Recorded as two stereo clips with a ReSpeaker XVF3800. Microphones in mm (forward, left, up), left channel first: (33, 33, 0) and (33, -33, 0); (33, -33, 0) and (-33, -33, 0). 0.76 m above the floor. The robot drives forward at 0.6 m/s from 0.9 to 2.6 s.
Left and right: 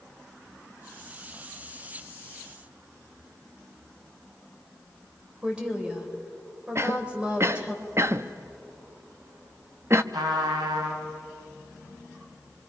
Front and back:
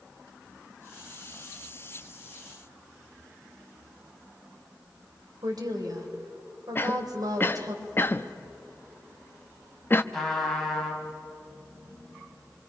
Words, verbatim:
Cordelia, for God's love, tell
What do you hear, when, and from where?
5.4 s a woman speaking: 165° right, 3 m
6.8 s a cough: 50° right, 0.7 m
10.1 s a trumpet: 85° right, 3.5 m